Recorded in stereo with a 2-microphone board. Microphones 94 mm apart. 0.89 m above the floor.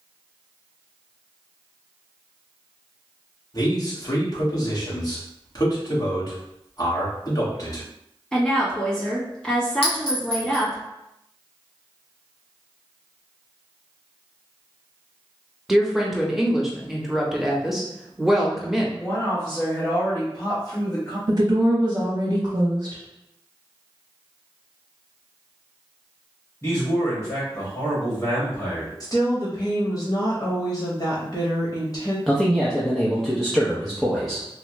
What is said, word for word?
These three propositions put to vote are adopted. And now, Poyser, as Satchel is laid up. Dear friend to an Englishman, interrupted Athos. Well, come in. One officer had already popped through the... Com- but the door was already closed. These were, in fact, the horrible vampires. Still, the pain was not always of that bitter intent. Nothing yet had been able to disturb his poise.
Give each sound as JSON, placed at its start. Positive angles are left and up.
{"t": 3.5, "sound": "a man speaking", "side_deg": 40, "distance_m": 1.4}
{"t": 8.3, "sound": "a woman speaking", "side_deg": 10, "distance_m": 1.4}
{"t": 9.8, "sound": "a clink", "side_deg": 85, "distance_m": 1.4}
{"t": 15.7, "sound": "a woman speaking", "side_deg": -5, "distance_m": 0.7}
{"t": 19.0, "sound": "a woman speaking", "side_deg": 20, "distance_m": 1.3}
{"t": 21.3, "sound": "a woman speaking", "side_deg": -35, "distance_m": 0.9}
{"t": 26.6, "sound": "a man speaking", "side_deg": 35, "distance_m": 1.7}
{"t": 29.0, "sound": "a woman speaking", "side_deg": 45, "distance_m": 0.7}
{"t": 32.3, "sound": "a man speaking", "side_deg": 0, "distance_m": 0.6}